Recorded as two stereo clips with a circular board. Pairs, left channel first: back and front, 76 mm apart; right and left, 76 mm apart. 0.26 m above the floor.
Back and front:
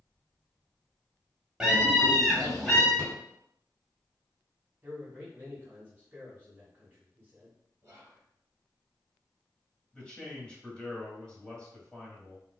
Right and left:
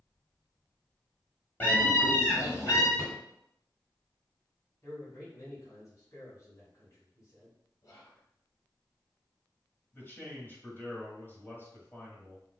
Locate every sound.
1.6 s a scream: 75° right, 1.7 m; by 2.9 s 95° right, 2 m
3.0 s a rattle: 60° right, 2.5 m
4.8 s a man speaking: 60° right, 2.5 m
7.8 s whispering: 50° right, 2 m
9.9 s a man speaking: 115° right, 1.7 m